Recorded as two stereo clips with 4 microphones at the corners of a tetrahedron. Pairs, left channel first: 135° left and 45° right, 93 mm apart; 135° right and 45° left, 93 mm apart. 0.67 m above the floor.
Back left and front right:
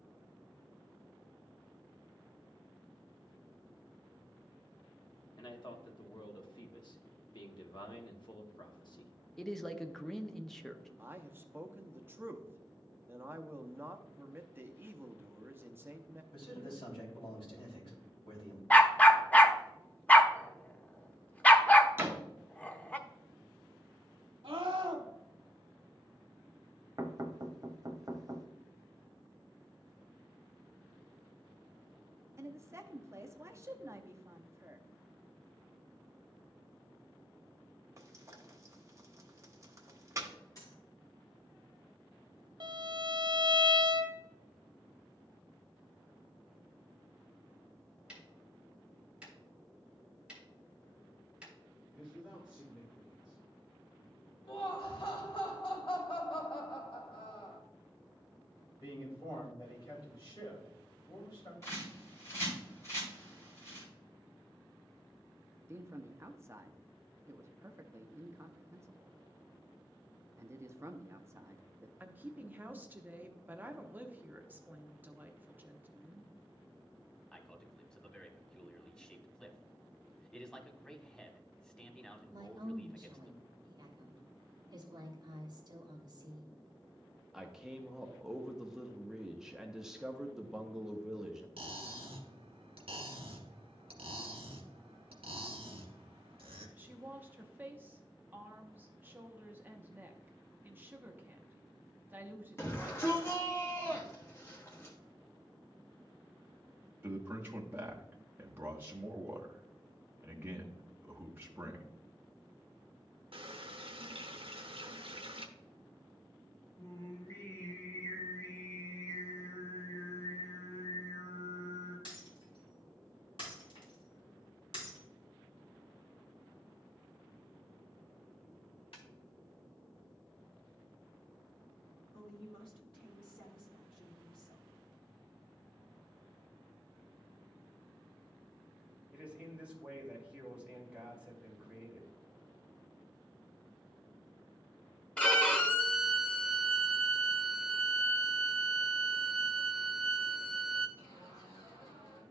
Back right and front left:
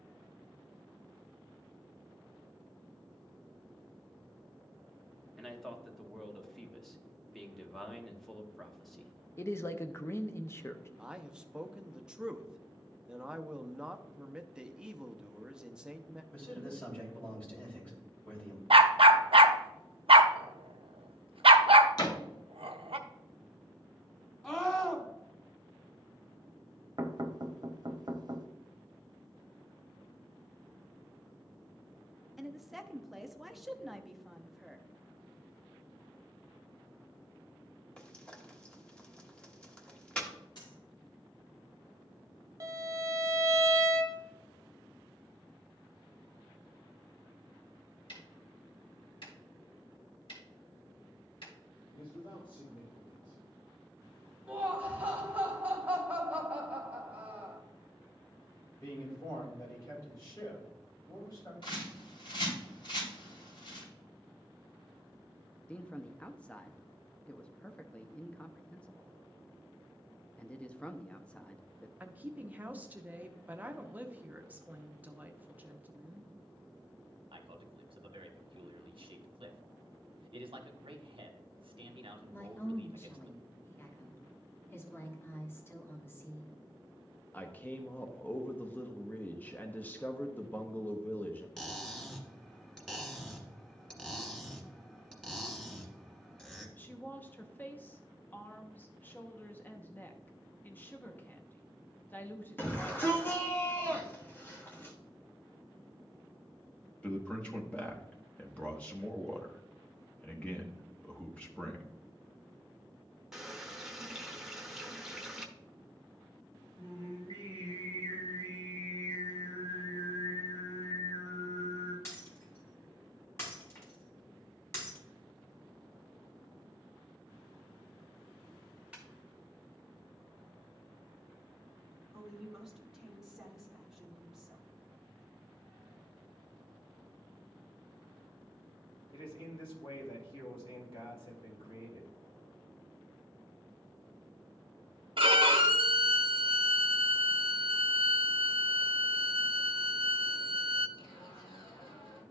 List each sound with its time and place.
5.4 s a man speaking: 135° left, 1.1 m
9.4 s a man speaking: 145° right, 0.6 m
11.0 s a man speaking: 25° right, 0.6 m
16.3 s a man speaking: 150° left, 3 m
18.7 s a dog barking: 60° left, 0.6 m
22.0 s a door slam: 105° right, 0.9 m
24.4 s a scream: 65° right, 2.0 m
27.0 s knocking: 5° left, 0.8 m
32.4 s a woman speaking: 40° right, 0.7 m
38.0 s frying: 65° right, 1.1 m
40.5 s a dropped coin: 170° right, 3.5 m
42.6 s a violin: 10° right, 0.8 m
48.1 s ticking: 120° right, 2.0 m
51.9 s a man speaking: 140° right, 3 m
54.5 s laughter: 120° left, 2 m
58.8 s a man speaking: 175° left, 4 m
61.6 s a bird: 165° right, 3.5 m
65.7 s a man speaking: 65° right, 0.6 m
72.0 s a woman speaking: 5° right, 0.8 m
77.3 s a man speaking: 55° left, 1.2 m
82.3 s a woman speaking: 75° right, 1.4 m
87.3 s a man speaking: 115° right, 0.8 m
91.6 s cutlery clinking: 50° right, 1.6 m
96.8 s a woman speaking: 85° right, 0.9 m
102.6 s a shout: 170° left, 1.3 m
107.0 s a man speaking: 75° right, 1.0 m
113.3 s a running tap: 40° right, 0.8 m
116.8 s singing: 170° right, 3 m
122.0 s breaking glass: 165° left, 3.5 m
128.9 s a snare drum: 120° left, 2 m
132.1 s a woman speaking: 130° left, 2.5 m
139.1 s a man speaking: 120° right, 2.5 m
145.2 s a violin: 60° left, 0.9 m
151.0 s a zipper: 175° right, 3 m